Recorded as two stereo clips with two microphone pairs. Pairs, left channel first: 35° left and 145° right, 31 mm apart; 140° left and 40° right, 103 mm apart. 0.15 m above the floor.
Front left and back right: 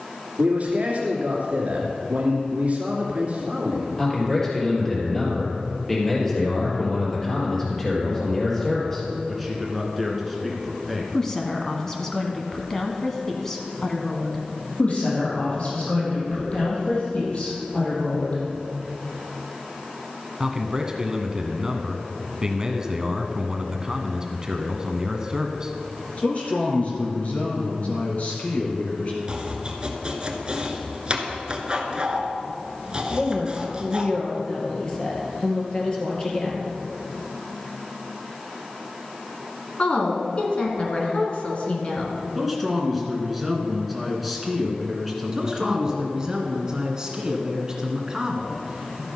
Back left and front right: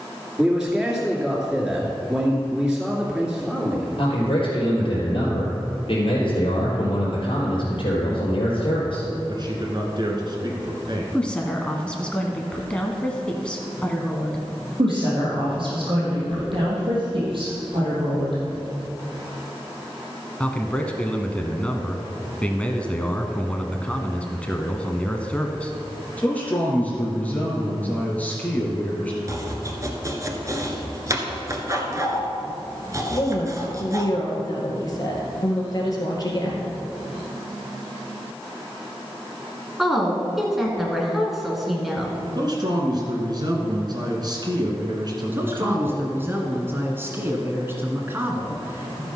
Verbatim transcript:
We were scarcely got thither when we saw the prince following. How can bricks be limited in number, being made as they are from one of the commonest materials on the Earth's surface? But she did not dare to speak for pain. Who said our office was going to be put down for thieves? Uttered Roland. Who said our office was going to be put down for thieves? Uttered Roland. How can bricks be limited in number, being made as they are from one of the commonest materials on the Earth's surface? So strong is the resemblance I have ski of yours. It was three-year-old though, he said, and looked at his watch again. Oh, it's at the rehearsals, you know. So strong is the resemblance I have ski of yours to So strong is the resemblance I have ski of yours to macabre.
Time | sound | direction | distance
0.4 | a man speaking | 125° right | 2.5 m
4.0 | a man speaking | 115° left | 3.5 m
9.3 | a man speaking | 50° right | 2.0 m
11.1 | a woman speaking | 80° left | 1.1 m
14.8 | a woman speaking | 10° right | 4 m
20.4 | a man speaking | 165° right | 1.0 m
26.2 | a man speaking | 70° left | 3 m
29.3 | chopping | 90° right | 1.2 m
33.1 | a woman speaking | 95° left | 3 m
39.8 | a woman speaking | 50° left | 2 m
42.4 | a man speaking | 55° right | 2.0 m
45.3 | a man speaking | 95° right | 1.6 m